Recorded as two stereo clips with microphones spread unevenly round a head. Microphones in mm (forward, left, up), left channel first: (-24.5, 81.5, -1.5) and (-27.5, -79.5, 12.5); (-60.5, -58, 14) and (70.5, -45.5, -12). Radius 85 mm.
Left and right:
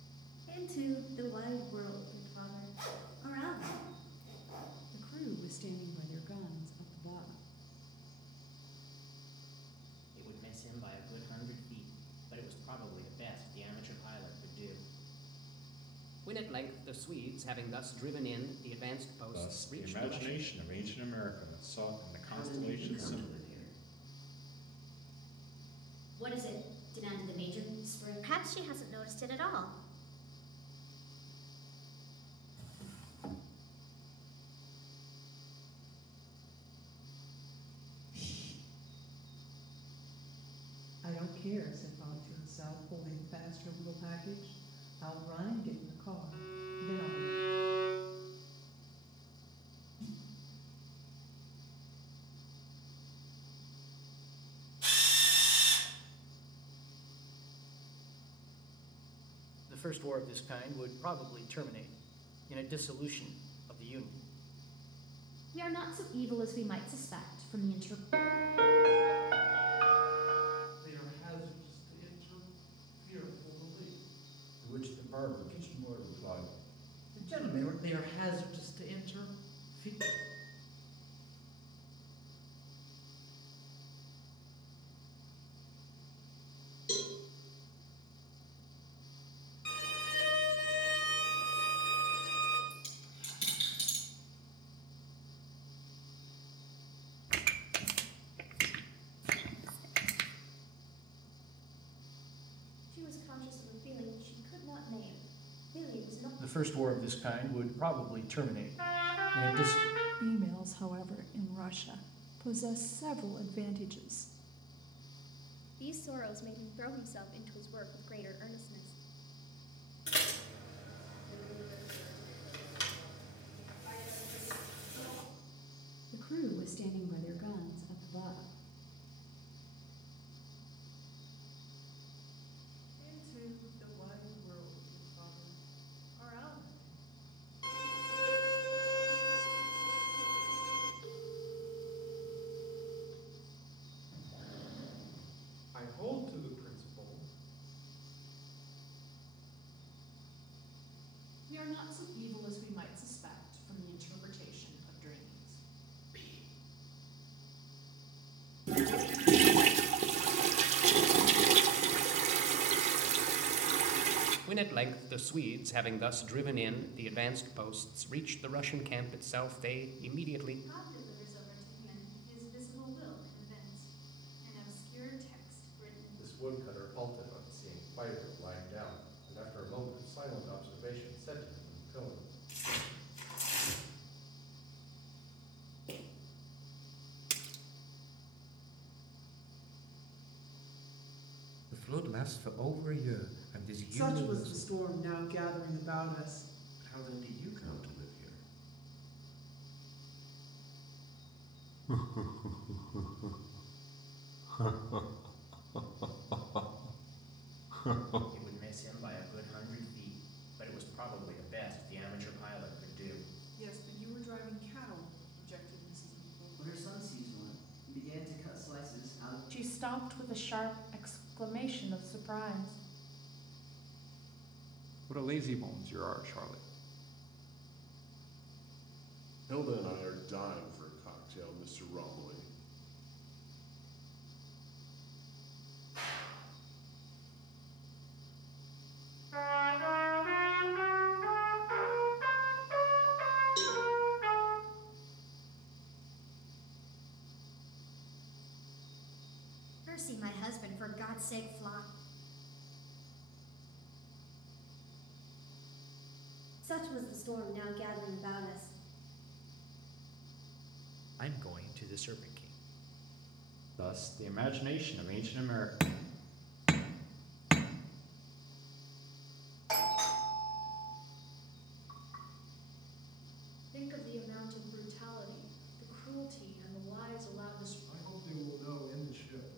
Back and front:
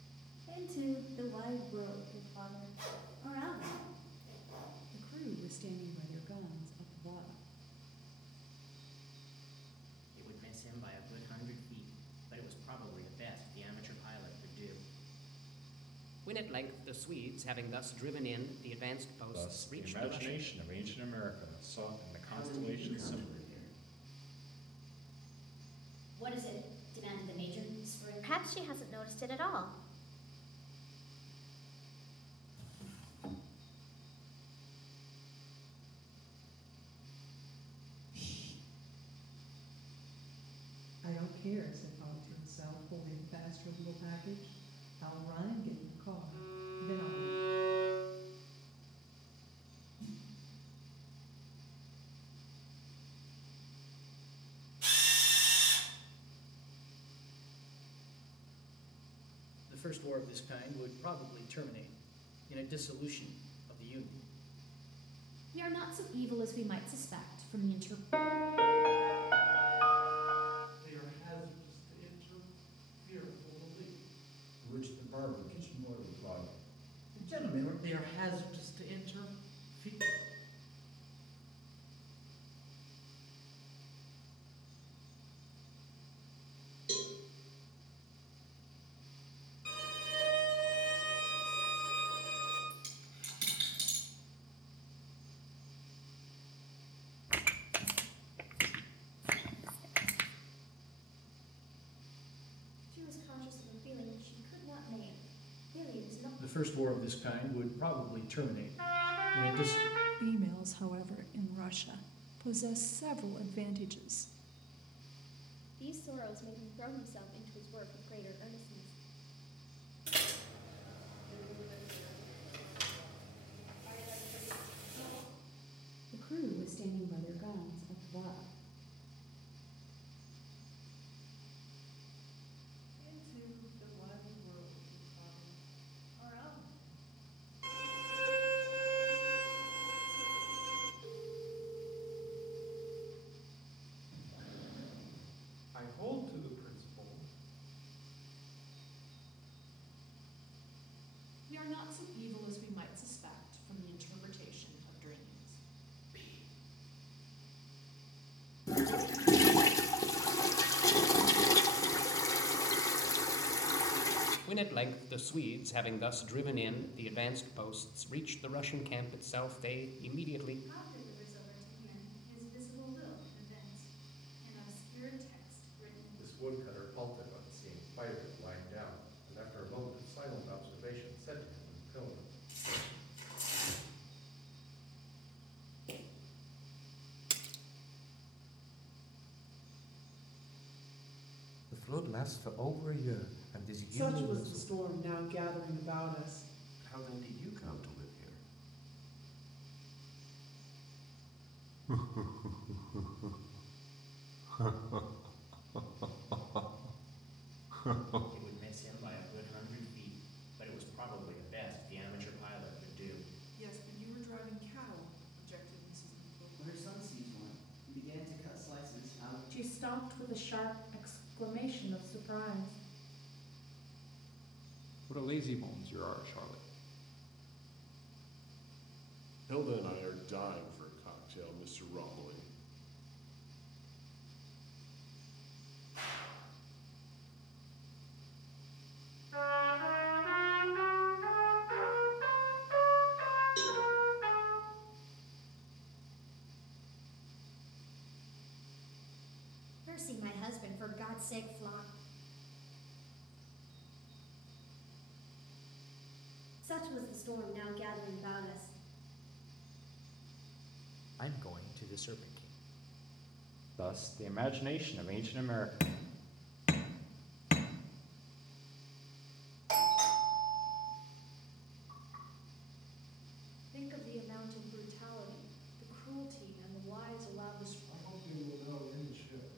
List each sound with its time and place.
0.5 s a woman speaking: 70° left, 0.8 m; by 3.8 s 75° left, 2.5 m
2.8 s a zipper: 55° left, 2.5 m
4.9 s a woman speaking: 50° left, 0.8 m
10.2 s a man speaking: 30° left, 1.4 m
16.3 s a man speaking: 25° right, 0.7 m
19.3 s a man speaking: 45° left, 0.8 m
22.2 s a man speaking: 25° left, 4.5 m
26.2 s a woman speaking: 65° left, 4 m
28.2 s a woman speaking: 90° right, 0.9 m
32.6 s a drawer: 160° left, 1.0 m
38.1 s breathing: 45° left, 1.8 m
41.0 s a woman speaking: straight ahead, 1.0 m
46.3 s a violin: 85° left, 2.5 m
50.0 s a snare drum: 35° left, 5 m
54.8 s a drill: 25° left, 4 m
59.7 s a man speaking: 170° left, 0.7 m
65.5 s a woman speaking: 5° left, 0.6 m
68.1 s a piano: 90° right, 0.9 m
70.8 s a man speaking: 50° left, 5 m
74.6 s a man speaking: 30° left, 3.5 m
77.8 s a man speaking: 45° left, 1.5 m
80.0 s a piano: 10° left, 3 m
86.9 s a cowbell: 45° left, 1.9 m
89.7 s a violin: 100° left, 2.0 m
92.7 s a dropped coin: 30° left, 3.5 m
97.3 s a pop: 75° right, 0.5 m
102.9 s a woman speaking: 15° left, 3 m
106.4 s a man speaking: 175° left, 0.8 m
108.8 s a trumpet: 45° left, 3 m
110.2 s a woman speaking: 15° right, 0.6 m
115.8 s a woman speaking: 125° left, 0.6 m
120.1 s dishes clattering: 60° left, 1.8 m
126.1 s a woman speaking: 105° left, 0.8 m
133.0 s a woman speaking: 60° left, 3.5 m
137.6 s a violin: 75° left, 0.6 m
141.0 s a phone ringing: 45° left, 4 m
144.1 s breathing: 30° left, 2.5 m
145.7 s a man speaking: 15° left, 3.5 m
151.5 s a woman speaking: 20° right, 1.7 m
156.1 s whispering: 55° left, 2.5 m
158.7 s a toilet flushing: 125° right, 0.5 m
164.5 s a man speaking: 135° right, 0.6 m
170.7 s a woman speaking: 30° left, 4.5 m
176.2 s a man speaking: 40° left, 4.5 m
182.5 s tearing paper: 135° left, 2 m
185.9 s footsteps: 5° left, 1.8 m
187.3 s a splash: 50° right, 0.6 m
191.7 s a man speaking: 105° right, 0.8 m
193.9 s a woman speaking: 65° left, 1.7 m
196.8 s a man speaking: 70° right, 1.6 m
201.9 s laughter: 45° left, 0.7 m
208.3 s a man speaking: 55° left, 3 m
213.6 s a woman speaking: 10° left, 2.5 m
216.6 s a man speaking: 75° left, 3.5 m
219.5 s a woman speaking: 175° left, 0.8 m
225.1 s a man speaking: 155° right, 0.5 m
229.5 s a man speaking: 20° right, 1.0 m
235.9 s a gunshot: 50° left, 4.5 m
239.3 s a trumpet: 10° left, 4 m
243.6 s a cowbell: 55° left, 3 m
249.9 s a woman speaking: 65° left, 1.2 m
256.6 s a woman speaking: 40° left, 2.5 m
261.2 s a man speaking: 110° right, 0.6 m
263.8 s a man speaking: 75° right, 0.6 m
265.8 s hammering: 175° right, 0.5 m
269.7 s a doorbell: straight ahead, 2.5 m
271.9 s knocking: 55° left, 4 m
273.7 s a woman speaking: 55° left, 3 m
277.9 s a man speaking: 75° left, 3.5 m